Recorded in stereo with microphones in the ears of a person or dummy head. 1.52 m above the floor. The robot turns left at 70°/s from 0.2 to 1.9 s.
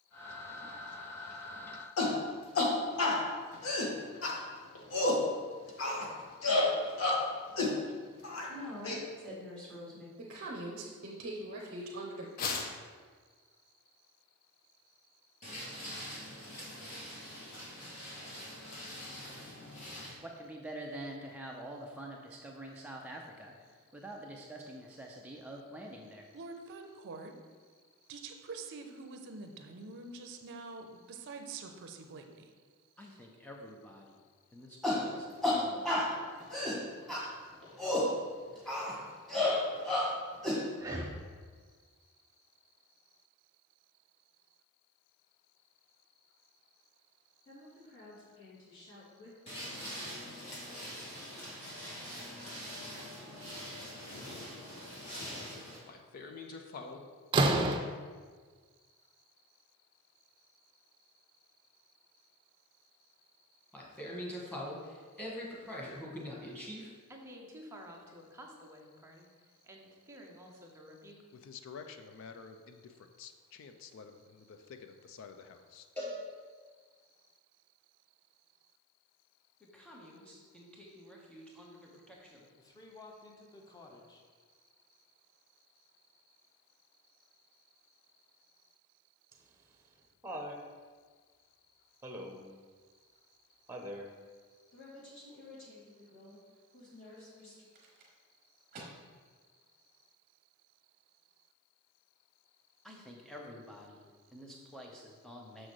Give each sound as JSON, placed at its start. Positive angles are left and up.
{"t": 2.0, "sound": "a shout", "side_deg": 75, "distance_m": 1.8}
{"t": 8.5, "sound": "a woman speaking", "side_deg": 5, "distance_m": 2.0}
{"t": 10.2, "sound": "a man speaking", "side_deg": -60, "distance_m": 0.8}
{"t": 12.4, "sound": "a whoosh", "side_deg": 45, "distance_m": 0.7}
{"t": 15.4, "sound": "footsteps", "side_deg": 30, "distance_m": 1.9}
{"t": 20.2, "sound": "a man speaking", "side_deg": -10, "distance_m": 0.5}
{"t": 26.3, "sound": "a woman speaking", "side_deg": -60, "distance_m": 0.7}
{"t": 33.0, "sound": "a man speaking", "side_deg": 5, "distance_m": 0.5}
{"t": 34.8, "sound": "a shout", "side_deg": 5, "distance_m": 1.3}
{"t": 40.8, "sound": "breathing", "side_deg": -20, "distance_m": 0.8}
{"t": 47.5, "sound": "a woman speaking", "side_deg": 65, "distance_m": 3.0}
{"t": 49.5, "sound": "footsteps", "side_deg": 30, "distance_m": 1.7}
{"t": 55.9, "sound": "a man speaking", "side_deg": 45, "distance_m": 0.7}
{"t": 57.3, "sound": "a door slam", "side_deg": -25, "distance_m": 0.5}
{"t": 63.7, "sound": "a man speaking", "side_deg": 5, "distance_m": 1.6}
{"t": 67.1, "sound": "a woman speaking", "side_deg": -15, "distance_m": 1.0}
{"t": 71.3, "sound": "a man speaking", "side_deg": 65, "distance_m": 0.5}
{"t": 76.0, "sound": "a cowbell", "side_deg": 10, "distance_m": 3.0}
{"t": 79.6, "sound": "a man speaking", "side_deg": 0, "distance_m": 1.2}
{"t": 82.6, "sound": "a man speaking", "side_deg": 20, "distance_m": 0.9}
{"t": 89.3, "sound": "laughter", "side_deg": -15, "distance_m": 0.7}
{"t": 94.7, "sound": "a woman speaking", "side_deg": 65, "distance_m": 2.5}
{"t": 97.8, "sound": "a rattle", "side_deg": -35, "distance_m": 1.1}
{"t": 102.8, "sound": "a man speaking", "side_deg": 0, "distance_m": 1.0}